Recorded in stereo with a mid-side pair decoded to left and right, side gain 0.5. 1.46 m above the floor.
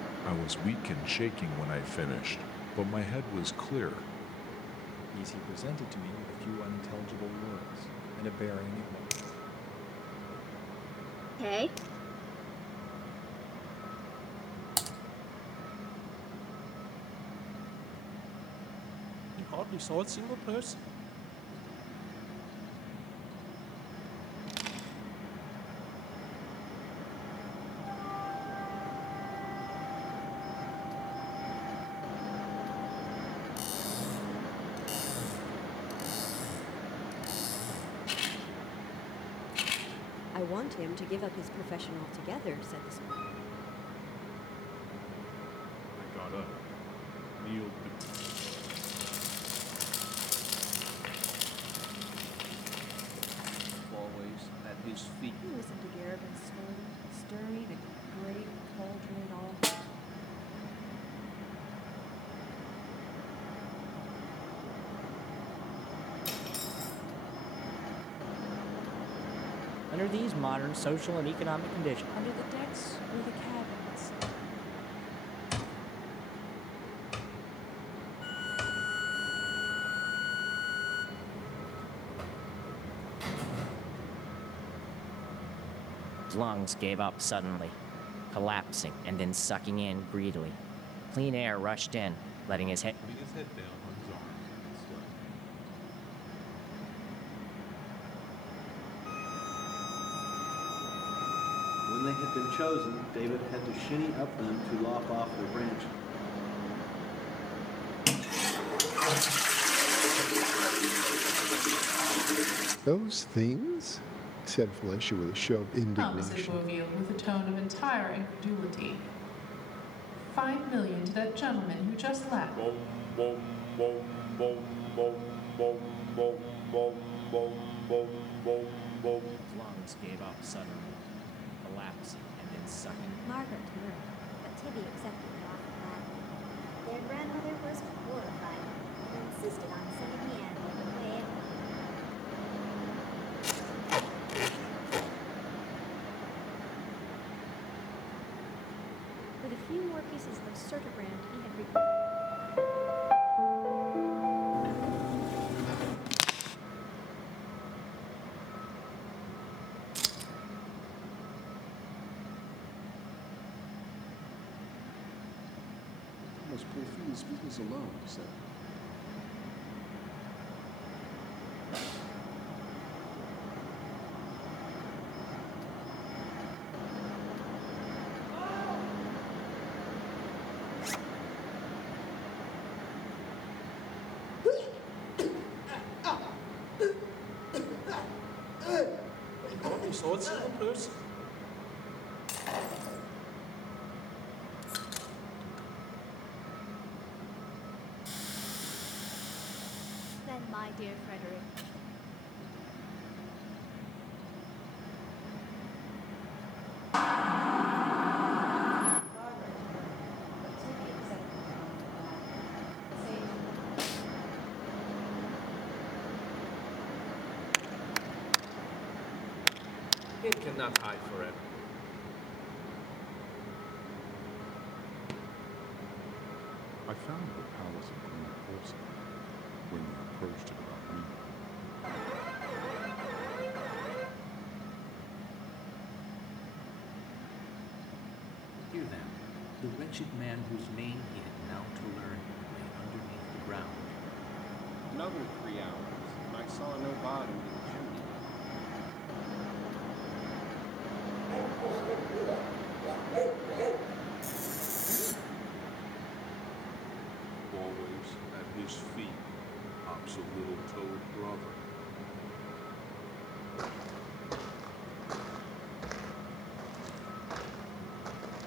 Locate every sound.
0.2 s a man speaking: 35° left, 1.1 m
5.1 s a man speaking: 50° left, 1.0 m
9.1 s a finger snap: 25° left, 3.5 m
11.4 s a woman speaking: 15° right, 0.7 m
14.8 s typing on a keyboard: 20° right, 0.9 m
19.4 s a man speaking: 70° right, 1.0 m
24.5 s crushing: 70° right, 3 m
27.8 s a flute: 15° left, 9 m
33.6 s cutlery clinking: 70° left, 4.5 m
38.1 s a camera shutter: 65° left, 4 m
40.3 s a woman speaking: 45° left, 1.4 m
43.1 s a flute: 5° left, 8 m
46.0 s a man speaking: 15° left, 2.5 m
48.0 s frying: 60° left, 6.5 m
53.9 s a man speaking: 35° right, 2.5 m
55.4 s a woman speaking: 20° right, 3 m
59.6 s a snare drum: 5° right, 1.4 m
66.2 s cutlery clinking: 20° left, 4 m
69.9 s a man speaking: 35° right, 0.9 m
72.1 s a woman speaking: 70° left, 0.6 m
74.2 s an alarm clock: 20° left, 3.5 m
78.2 s a violin: 55° left, 2.5 m
81.2 s a buzzer: 20° right, 8.5 m
86.3 s a man speaking: 55° right, 0.5 m
93.0 s a man speaking: 35° left, 5 m
99.0 s a violin: 55° left, 3.5 m
101.9 s a man speaking: 20° left, 4 m
108.1 s a toilet flushing: 5° left, 1.0 m
112.9 s a man speaking: 5° right, 0.6 m
116.0 s a woman speaking: 60° left, 8 m
122.6 s singing: 60° right, 1.2 m
129.5 s a man speaking: 45° right, 2 m
133.2 s a woman speaking: 40° left, 1.8 m
136.8 s a woman speaking: 50° right, 5.5 m
143.4 s tape being pulled: 50° left, 3.5 m
149.4 s a woman speaking: 25° right, 1.8 m
151.8 s a piano: 5° left, 1.0 m
154.5 s a sliding door: 65° left, 3 m
156.1 s crushing: 65° left, 0.5 m
159.9 s scissors: 40° right, 1.4 m
166.4 s a man speaking: 30° right, 2.5 m
171.7 s a snare drum: 60° right, 7 m
178.3 s a scream: 50° right, 7 m
180.8 s a zipper: straight ahead, 1.2 m
184.4 s a shout: 50° left, 6.5 m
189.5 s a man speaking: 65° right, 4.5 m
192.3 s breaking glass: 60° left, 5.5 m
194.6 s a crack: 55° left, 2.5 m
198.1 s a hiss: 15° left, 8.5 m
200.3 s a woman speaking: 40° left, 1.4 m
201.6 s chopping: 40° right, 6 m
206.9 s a siren: 20° left, 2.5 m
209.1 s a woman speaking: 25° right, 6.5 m
213.8 s a snare drum: 40° left, 0.7 m
217.5 s a clap: 50° right, 0.8 m
220.2 s a man speaking: 10° left, 5 m
225.1 s a rattle: 20° right, 1.1 m
226.9 s a man speaking: 60° right, 0.7 m
231.8 s an alarm: 30° right, 4.5 m
238.7 s a man speaking: 50° left, 2.5 m
244.9 s a man speaking: 30° right, 3.5 m
251.3 s a dog barking: 40° right, 6 m
254.2 s a zipper: straight ahead, 1.8 m
257.5 s a man speaking: 30° right, 3 m
263.6 s footsteps: 35° right, 4.5 m